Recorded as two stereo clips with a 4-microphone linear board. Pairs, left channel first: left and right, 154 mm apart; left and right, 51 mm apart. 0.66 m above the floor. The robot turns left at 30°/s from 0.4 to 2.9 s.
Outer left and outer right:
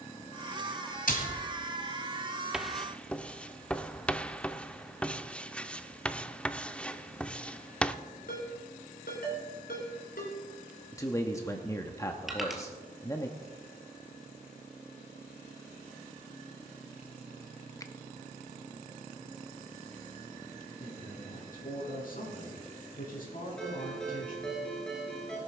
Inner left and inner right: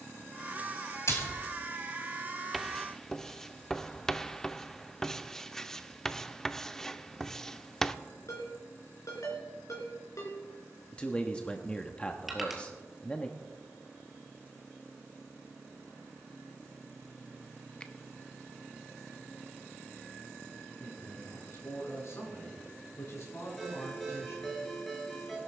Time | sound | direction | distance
1.1 | a splash | 65° left (ahead or behind) | 2.5 m
2.5 | writing | 5° right (ahead or behind) | 0.6 m
8.3 | a ringtone | 80° left | 4 m
10.9 | a man speaking | 20° left (ahead or behind) | 1.1 m
12.3 | crushing | centre (ahead or behind) | 3 m
17.8 | a finger snap | 20° left (ahead or behind) | 0.8 m
20.8 | a man speaking | 65° left (ahead or behind) | 6.5 m
23.6 | a ringtone | 5° left (ahead or behind) | 4 m